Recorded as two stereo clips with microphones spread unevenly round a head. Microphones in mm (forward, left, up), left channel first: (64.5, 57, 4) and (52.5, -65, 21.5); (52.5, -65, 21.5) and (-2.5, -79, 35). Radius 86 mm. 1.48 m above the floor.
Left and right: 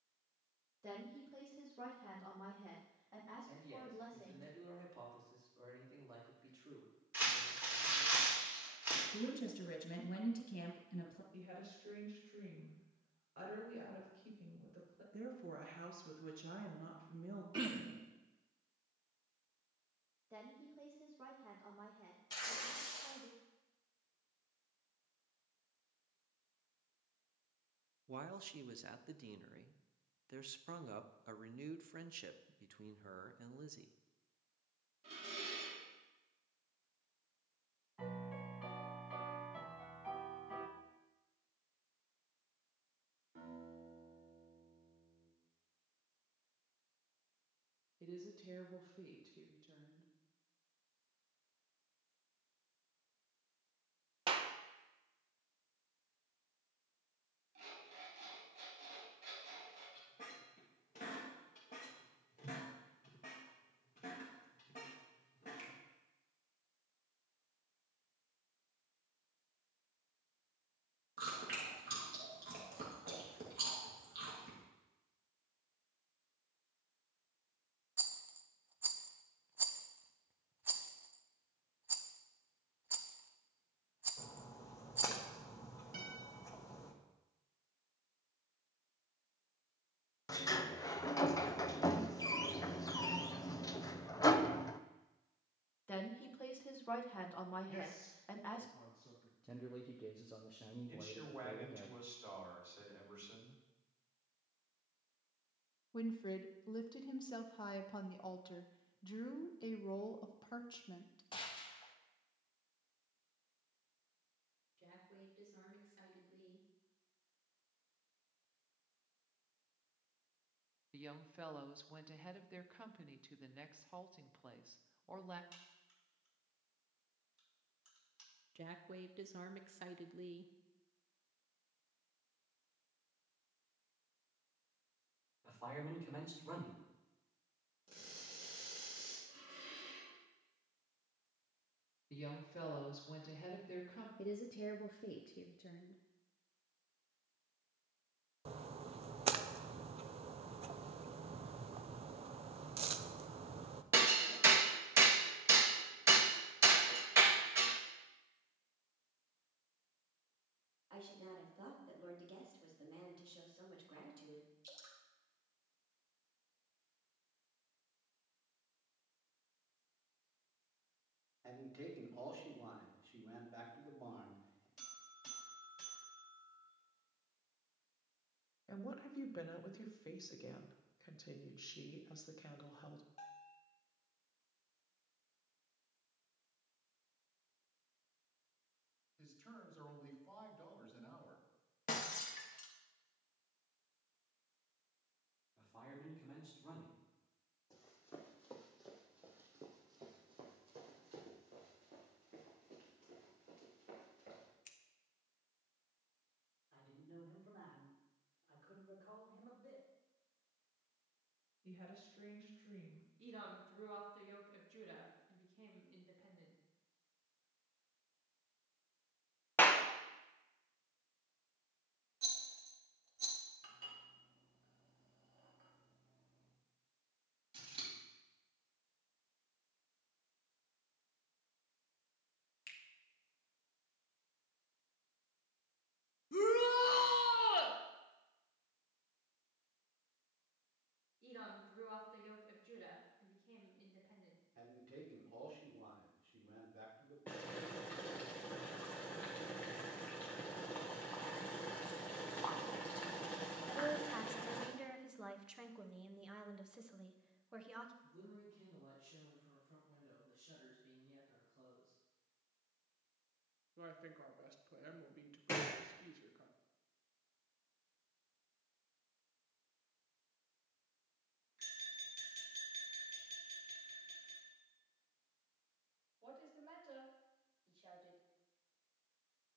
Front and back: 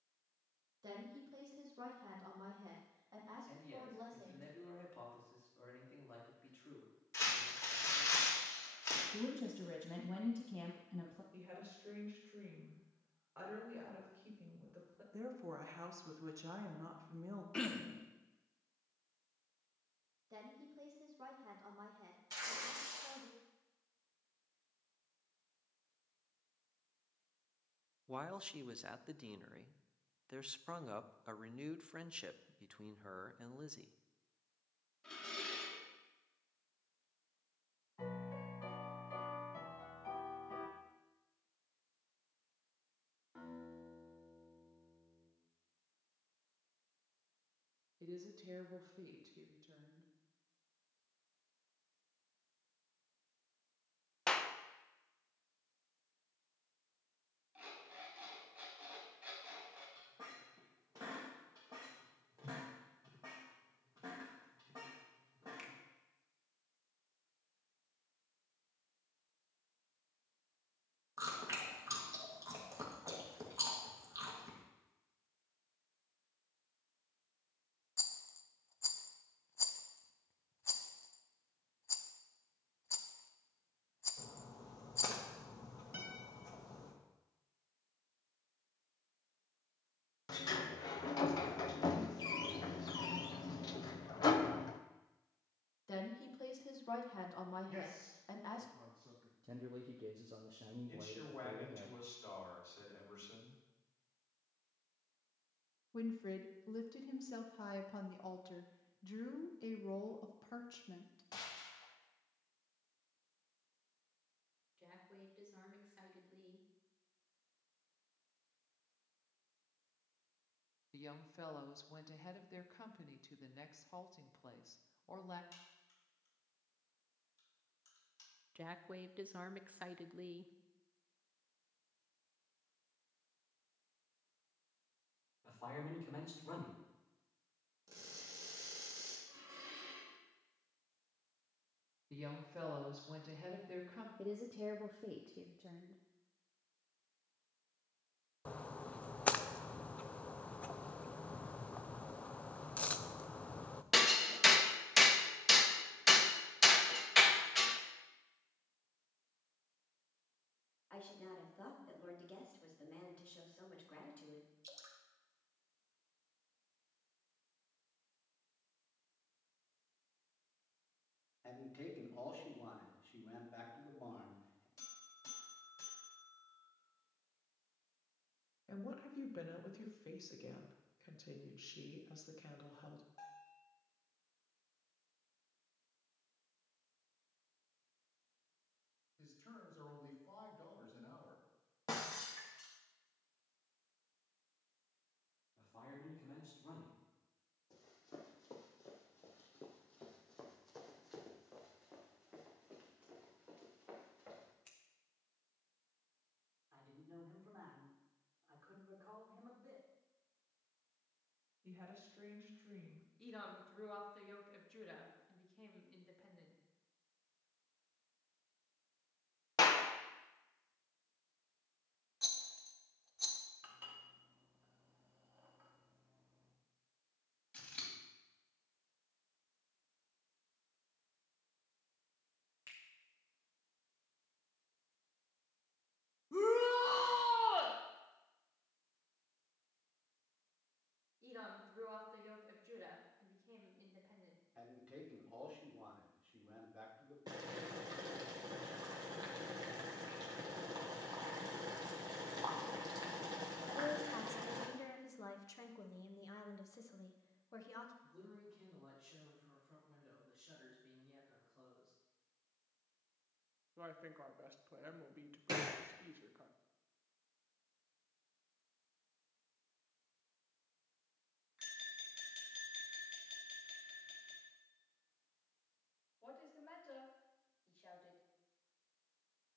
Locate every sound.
0.8 s a woman speaking: 170° right, 1.4 m
3.5 s a man speaking: 35° right, 3.5 m
7.1 s crumpling: 20° right, 4 m
9.1 s a woman speaking: 90° left, 1.5 m
11.3 s a woman speaking: 110° right, 6 m
15.1 s a woman speaking: 140° right, 1.5 m
17.5 s throat clearing: 70° right, 1.2 m
20.3 s a woman speaking: 175° right, 1.8 m
22.3 s tearing paper: 150° left, 1.2 m
28.1 s a man speaking: 90° right, 0.6 m
35.0 s dishes clattering: 65° right, 2 m
38.0 s a piano: 15° right, 3 m
43.4 s a guitar: 95° right, 4.5 m
48.0 s a woman speaking: 165° right, 1.4 m
54.3 s a clap: 70° right, 0.8 m
57.5 s an alarm clock: 105° right, 4.5 m
60.0 s a squeak: 140° left, 1.2 m
65.6 s a finger snap: 85° right, 2.5 m
71.2 s chewing: 135° right, 2 m
78.0 s a rattle: 30° right, 0.7 m
84.2 s a splash: 15° left, 1.5 m
85.9 s a guitar: 125° right, 2.5 m
90.3 s a sliding door: 20° left, 0.6 m
95.9 s a woman speaking: 10° left, 1.2 m
97.7 s a man speaking: 140° left, 1.7 m
99.4 s a man speaking: 175° left, 0.6 m
100.9 s a man speaking: 25° right, 4.5 m
105.9 s a woman speaking: 30° left, 1.0 m
111.3 s a gunshot: 35° left, 1.1 m
114.8 s a woman speaking: 95° right, 5.5 m
120.9 s a woman speaking: 15° right, 0.8 m
125.5 s a crack: 15° right, 5.5 m
128.6 s a woman speaking: 115° right, 0.5 m
135.4 s a man speaking: 25° right, 5 m
137.9 s crushing: 160° right, 2 m
139.3 s dishes clattering: 155° right, 4 m
142.1 s a woman speaking: 135° left, 1.6 m
144.2 s a woman speaking: 120° left, 0.5 m
148.4 s a splash: 55° right, 0.6 m
153.9 s hammering: 105° right, 0.8 m
160.9 s a woman speaking: 50° right, 3 m
164.6 s dripping: 165° right, 0.8 m
171.4 s a man speaking: 30° right, 3.5 m
174.8 s a buzzer: 5° right, 6 m
178.7 s a woman speaking: 25° left, 1.4 m
183.2 s a bell: 50° left, 1.5 m
189.2 s a man speaking: straight ahead, 4.5 m
191.9 s breaking glass: 80° left, 1.1 m
195.6 s a man speaking: 10° right, 3.5 m
197.7 s running footsteps: 20° left, 2.5 m; by 204.5 s 105° right, 6.5 m
204.7 s scissors: 90° left, 0.8 m
206.7 s a man speaking: 130° right, 5 m
211.6 s a woman speaking: 120° right, 4 m
213.2 s a woman speaking: 65° right, 2.5 m
219.6 s a clap: 10° left, 1.1 m
222.2 s a rattle: 90° right, 1.7 m
223.6 s dishes clattering: 125° right, 2 m
227.5 s scissors: 55° right, 3.5 m
232.7 s a finger snap: 125° left, 0.9 m
236.3 s a shout: 95° left, 0.9 m
241.2 s a woman speaking: 140° right, 3.5 m
244.6 s a man speaking: 95° right, 5 m
247.3 s boiling: 170° left, 0.9 m
253.7 s a woman speaking: 15° right, 1.3 m
258.0 s a man speaking: 85° right, 5.5 m
263.8 s a woman speaking: 110° right, 1.1 m
265.5 s a gunshot: 165° left, 1.1 m
271.6 s tapping: 95° right, 5 m
276.2 s a woman speaking: 50° right, 5 m